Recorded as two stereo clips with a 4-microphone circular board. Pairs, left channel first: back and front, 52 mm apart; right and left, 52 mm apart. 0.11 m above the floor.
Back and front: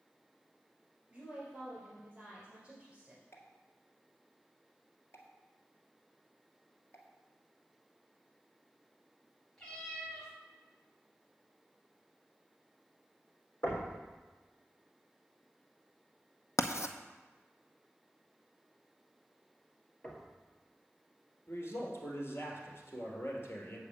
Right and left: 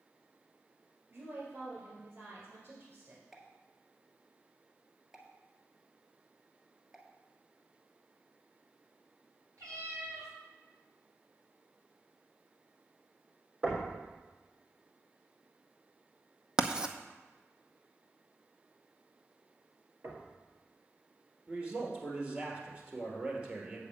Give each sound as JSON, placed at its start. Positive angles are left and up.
{"t": 1.1, "sound": "a woman speaking", "azimuth_deg": 60, "distance_m": 2.5}
{"t": 3.3, "sound": "a pop", "azimuth_deg": 170, "distance_m": 1.5}
{"t": 9.6, "sound": "a cat meowing", "azimuth_deg": 100, "distance_m": 5.0}
{"t": 13.6, "sound": "knocking", "azimuth_deg": 145, "distance_m": 3.5}
{"t": 16.6, "sound": "writing", "azimuth_deg": 165, "distance_m": 0.7}
{"t": 20.0, "sound": "knocking", "azimuth_deg": 105, "distance_m": 2.0}
{"t": 21.5, "sound": "a man speaking", "azimuth_deg": 150, "distance_m": 2.5}